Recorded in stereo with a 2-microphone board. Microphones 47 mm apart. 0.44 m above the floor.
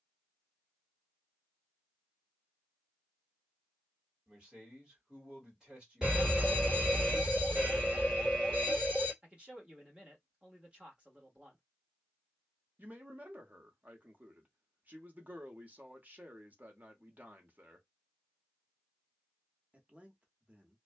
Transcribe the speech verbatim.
Mercedes, who will detest you most? I could show it you in a minute, only the chalk's a little blunt. You may remember her, I concluded. She was the girl we saw at Sherry's that night we dined there. At length, then,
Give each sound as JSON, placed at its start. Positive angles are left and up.
{"t": 4.3, "sound": "a man speaking", "side_deg": -20, "distance_m": 1.9}
{"t": 6.0, "sound": "a fire alarm", "side_deg": -15, "distance_m": 1.8}
{"t": 9.2, "sound": "a man speaking", "side_deg": -25, "distance_m": 1.4}
{"t": 12.8, "sound": "a man speaking", "side_deg": -40, "distance_m": 1.0}
{"t": 19.7, "sound": "a man speaking", "side_deg": -30, "distance_m": 0.9}